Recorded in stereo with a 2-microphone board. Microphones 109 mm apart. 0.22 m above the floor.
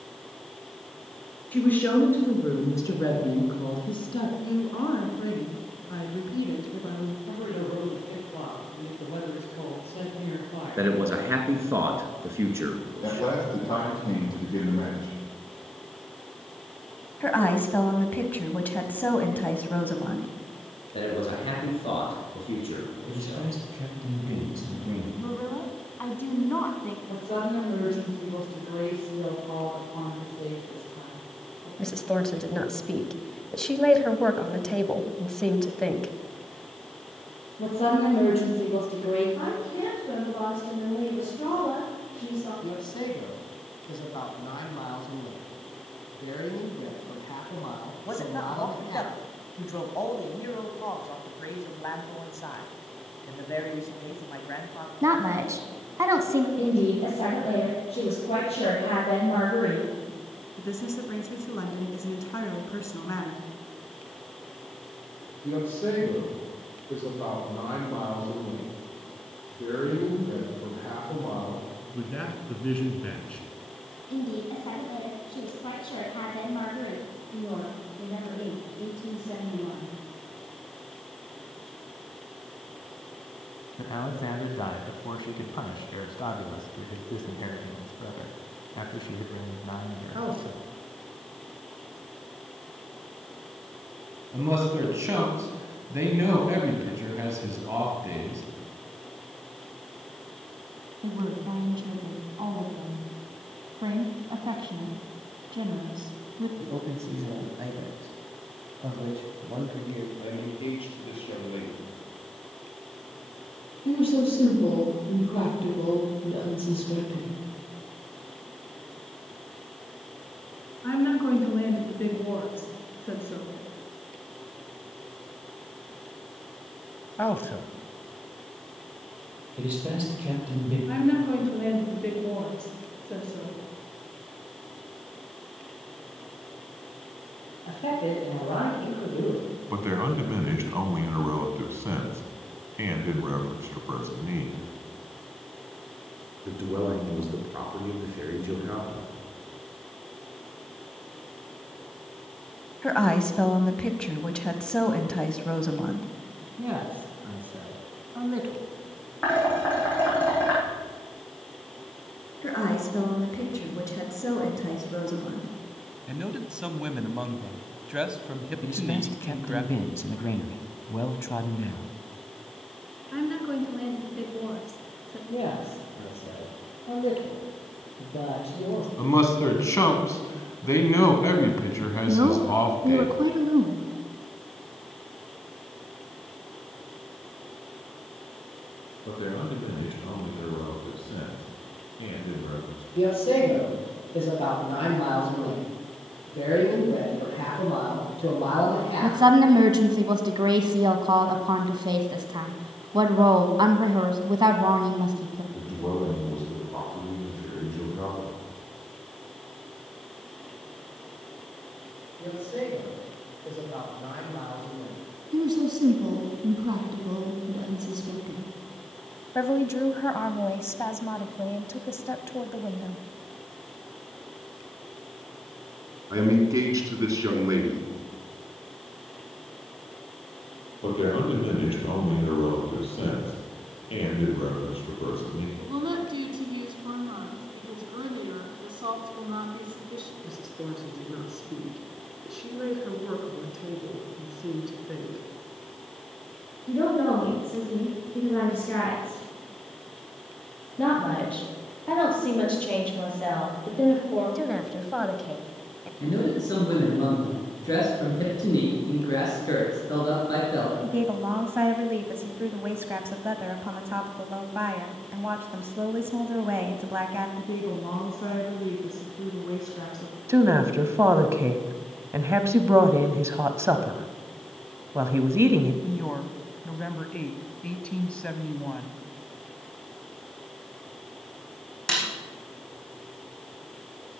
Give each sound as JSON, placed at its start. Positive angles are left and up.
{"t": 1.5, "sound": "a woman speaking", "side_deg": 15, "distance_m": 4.0}
{"t": 4.4, "sound": "a woman speaking", "side_deg": 40, "distance_m": 3.0}
{"t": 7.3, "sound": "a man speaking", "side_deg": 75, "distance_m": 5.0}
{"t": 10.8, "sound": "a man speaking", "side_deg": -25, "distance_m": 2.5}
{"t": 13.0, "sound": "a man speaking", "side_deg": 35, "distance_m": 9.0}
{"t": 17.2, "sound": "a woman speaking", "side_deg": 15, "distance_m": 1.6}
{"t": 20.9, "sound": "a man speaking", "side_deg": 65, "distance_m": 3.5}
{"t": 23.1, "sound": "a man speaking", "side_deg": -25, "distance_m": 4.5}
{"t": 25.2, "sound": "a woman speaking", "side_deg": 20, "distance_m": 1.9}
{"t": 27.1, "sound": "a woman speaking", "side_deg": 50, "distance_m": 7.0}
{"t": 31.8, "sound": "a woman speaking", "side_deg": 5, "distance_m": 1.1}
{"t": 37.6, "sound": "a woman speaking", "side_deg": 80, "distance_m": 6.5}
{"t": 39.4, "sound": "a woman speaking", "side_deg": 25, "distance_m": 7.5}
{"t": 42.6, "sound": "a man speaking", "side_deg": 45, "distance_m": 1.8}
{"t": 48.0, "sound": "a man speaking", "side_deg": 30, "distance_m": 1.6}
{"t": 55.0, "sound": "a woman speaking", "side_deg": -30, "distance_m": 1.5}
{"t": 56.6, "sound": "a woman speaking", "side_deg": 80, "distance_m": 5.5}
{"t": 60.6, "sound": "a woman speaking", "side_deg": 30, "distance_m": 2.5}
{"t": 65.4, "sound": "a man speaking", "side_deg": 20, "distance_m": 6.0}
{"t": 71.9, "sound": "a man speaking", "side_deg": 10, "distance_m": 2.5}
{"t": 74.1, "sound": "a woman speaking", "side_deg": 50, "distance_m": 1.9}
{"t": 77.3, "sound": "a woman speaking", "side_deg": 20, "distance_m": 7.5}
{"t": 83.8, "sound": "a man speaking", "side_deg": 45, "distance_m": 1.4}
{"t": 90.1, "sound": "a man speaking", "side_deg": -60, "distance_m": 2.0}
{"t": 94.3, "sound": "a man speaking", "side_deg": -25, "distance_m": 4.0}
{"t": 101.0, "sound": "a woman speaking", "side_deg": -50, "distance_m": 1.9}
{"t": 106.6, "sound": "a man speaking", "side_deg": -30, "distance_m": 1.5}
{"t": 110.2, "sound": "a man speaking", "side_deg": 60, "distance_m": 4.5}
{"t": 113.8, "sound": "a woman speaking", "side_deg": 60, "distance_m": 6.5}
{"t": 120.8, "sound": "a woman speaking", "side_deg": 20, "distance_m": 3.5}
{"t": 127.2, "sound": "a man speaking", "side_deg": 20, "distance_m": 1.0}
{"t": 129.6, "sound": "a man speaking", "side_deg": -10, "distance_m": 6.0}
{"t": 130.9, "sound": "a woman speaking", "side_deg": 10, "distance_m": 5.0}
{"t": 137.7, "sound": "a man speaking", "side_deg": 75, "distance_m": 5.5}
{"t": 139.7, "sound": "a man speaking", "side_deg": -25, "distance_m": 1.8}
{"t": 146.4, "sound": "a man speaking", "side_deg": -20, "distance_m": 3.5}
{"t": 152.8, "sound": "a woman speaking", "side_deg": 10, "distance_m": 1.0}
{"t": 156.6, "sound": "a man speaking", "side_deg": -15, "distance_m": 2.5}
{"t": 159.2, "sound": "dishes clattering", "side_deg": 15, "distance_m": 7.5}
{"t": 162.4, "sound": "a woman speaking", "side_deg": 30, "distance_m": 3.5}
{"t": 166.1, "sound": "a man speaking", "side_deg": -10, "distance_m": 1.0}
{"t": 168.6, "sound": "a man speaking", "side_deg": 25, "distance_m": 1.0}
{"t": 173.1, "sound": "a woman speaking", "side_deg": 0, "distance_m": 2.5}
{"t": 175.3, "sound": "a man speaking", "side_deg": 75, "distance_m": 4.0}
{"t": 179.0, "sound": "a man speaking", "side_deg": 30, "distance_m": 2.5}
{"t": 182.1, "sound": "a woman speaking", "side_deg": -45, "distance_m": 2.0}
{"t": 189.1, "sound": "a man speaking", "side_deg": 60, "distance_m": 3.0}
{"t": 192.9, "sound": "a man speaking", "side_deg": 65, "distance_m": 7.0}
{"t": 199.0, "sound": "a woman speaking", "side_deg": -45, "distance_m": 1.7}
{"t": 205.5, "sound": "a man speaking", "side_deg": 15, "distance_m": 8.0}
{"t": 212.2, "sound": "a man speaking", "side_deg": 20, "distance_m": 9.0}
{"t": 215.3, "sound": "a woman speaking", "side_deg": -40, "distance_m": 2.0}
{"t": 219.3, "sound": "a woman speaking", "side_deg": 25, "distance_m": 1.1}
{"t": 226.1, "sound": "a man speaking", "side_deg": -35, "distance_m": 2.5}
{"t": 230.8, "sound": "a man speaking", "side_deg": 65, "distance_m": 5.0}
{"t": 235.6, "sound": "a woman speaking", "side_deg": -50, "distance_m": 2.0}
{"t": 240.2, "sound": "a woman speaking", "side_deg": -5, "distance_m": 3.5}
{"t": 246.7, "sound": "a woman speaking", "side_deg": 20, "distance_m": 3.5}
{"t": 250.8, "sound": "a woman speaking", "side_deg": 10, "distance_m": 4.5}
{"t": 254.3, "sound": "a woman speaking", "side_deg": 0, "distance_m": 1.2}
{"t": 256.0, "sound": "a man speaking", "side_deg": 40, "distance_m": 4.5}
{"t": 260.8, "sound": "a woman speaking", "side_deg": -25, "distance_m": 1.1}
{"t": 267.4, "sound": "a woman speaking", "side_deg": 40, "distance_m": 1.9}
{"t": 270.3, "sound": "a woman speaking", "side_deg": -25, "distance_m": 1.1}
{"t": 275.8, "sound": "a woman speaking", "side_deg": 10, "distance_m": 1.1}
{"t": 281.9, "sound": "a snare drum", "side_deg": 5, "distance_m": 4.5}